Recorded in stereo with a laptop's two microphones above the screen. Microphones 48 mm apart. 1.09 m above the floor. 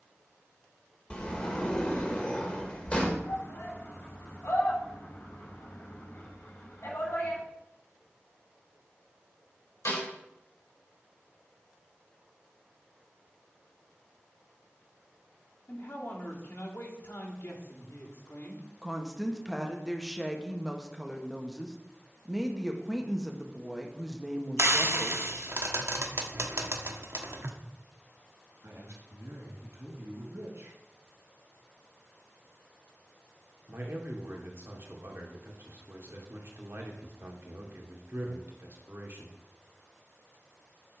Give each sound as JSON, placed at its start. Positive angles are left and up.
{"t": 1.1, "sound": "a sliding door", "side_deg": 25, "distance_m": 1.8}
{"t": 3.2, "sound": "a shout", "side_deg": 60, "distance_m": 4.0}
{"t": 9.8, "sound": "a snare drum", "side_deg": 70, "distance_m": 5.0}
{"t": 15.7, "sound": "a man speaking", "side_deg": 55, "distance_m": 3.0}
{"t": 18.8, "sound": "a woman speaking", "side_deg": -5, "distance_m": 1.7}
{"t": 24.6, "sound": "frying", "side_deg": -60, "distance_m": 1.0}
{"t": 28.6, "sound": "a man speaking", "side_deg": -70, "distance_m": 3.0}
{"t": 33.7, "sound": "a man speaking", "side_deg": -50, "distance_m": 2.5}